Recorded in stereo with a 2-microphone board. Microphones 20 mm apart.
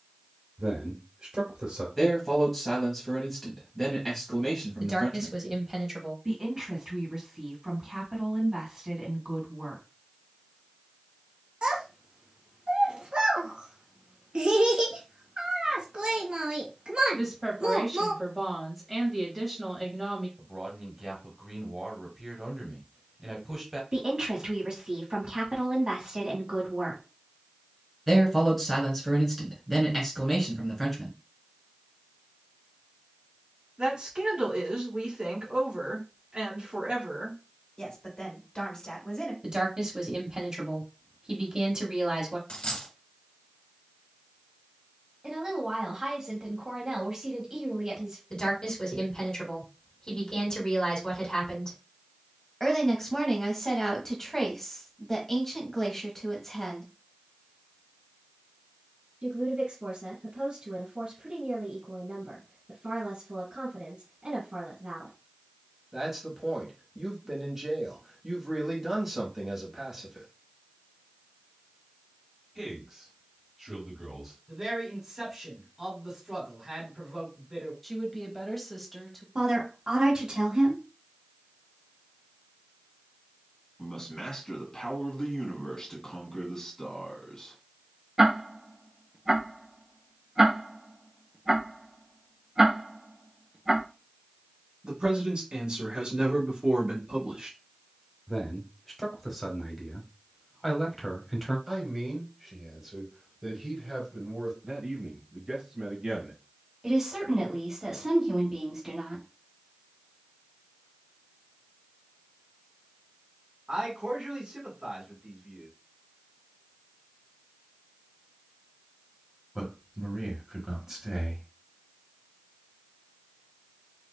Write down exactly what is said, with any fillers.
Then, struck with a sudden, There followed silence for an instant, then an exclamation from the the darkness Frenchman. was impenetrable. The interest we receive from capital invested in good work. That's great, Mommy. Come on. This preparation more, more. for bonds and the additional ignominy. A broadening gap of green water appeared under me, and I pushed back. The interest we receive from capital invested in good work. There followed silence for an instant, then an exclamation from the Frenchman. That scandal is, we think, over, and forever. Yes, but then Darmstadt was in it. The darkness was impenetrable. He began to realize what... In a little while, Hyacinth and Coronel were seated eagerly at his... The darkness was impenetrable. He began to realize what had happened. Early next morning, I set out to trace the ancient glacier to its head. Duke Ludovic's force opposed to it a force pretty nearly equal in number, but far less full of confidence and of far less valor. That's the point. You've been in jail. You've really done something as a pacifist. Higgs, shrilled the girls. The very inception of the struggle had provoked bitter... She would be a better sister to... Father, ought I to tell him? We must master the power of the universe to conquer the stars. The president's answer has never before been published. Then, struck with a sudden idea, I left her and turned... I mean, she answered, that he'd have been worth... That evening, the guests met again. It is certain, at least, that some human beings do not. I cordially sympathize with these views. But Maria could not stay.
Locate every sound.
0.6 s a man speaking: 70° right (ahead or behind), 2.5 m
2.0 s a man speaking: centre (ahead or behind), 1.1 m
4.8 s a woman speaking: 20° right (ahead or behind), 1.1 m
6.2 s a woman speaking: 30° right (ahead or behind), 2 m
11.6 s a child speaking: 60° right (ahead or behind), 1.5 m
17.1 s a woman speaking: 5° right (ahead or behind), 1.5 m
20.4 s a man speaking: 15° right (ahead or behind), 1.3 m
23.9 s a woman speaking: 45° right (ahead or behind), 1.7 m
28.1 s a man speaking: centre (ahead or behind), 1.7 m
33.8 s a woman speaking: 60° right (ahead or behind), 2.5 m
37.8 s a woman speaking: 40° left (ahead or behind), 1.9 m
39.4 s a woman speaking: 35° right (ahead or behind), 1.1 m
42.5 s a dropped coin: 70° left (ahead or behind), 1.6 m
45.2 s a woman speaking: 30° right (ahead or behind), 1.2 m
48.3 s a woman speaking: 35° left (ahead or behind), 2 m
52.6 s a woman speaking: 10° left (ahead or behind), 1.2 m
59.2 s a woman speaking: 50° right (ahead or behind), 2.0 m
65.9 s a man speaking: 20° right (ahead or behind), 1.3 m
72.5 s a man speaking: 10° right (ahead or behind), 1.7 m
74.5 s a man speaking: 30° right (ahead or behind), 1.9 m
77.8 s a woman speaking: 5° left (ahead or behind), 1.0 m
79.3 s a woman speaking: 45° right (ahead or behind), 1.4 m
83.8 s a man speaking: 25° left (ahead or behind), 1.8 m
88.2 s ticking: 25° right (ahead or behind), 0.9 m
94.8 s a man speaking: 60° right (ahead or behind), 1.8 m
98.3 s a man speaking: centre (ahead or behind), 1.0 m
101.7 s a man speaking: 15° right (ahead or behind), 1.5 m
104.6 s a man speaking: 45° right (ahead or behind), 1.9 m
106.8 s a woman speaking: 20° right (ahead or behind), 1.2 m
113.7 s a man speaking: 55° right (ahead or behind), 2 m
119.5 s a man speaking: 25° right (ahead or behind), 1.5 m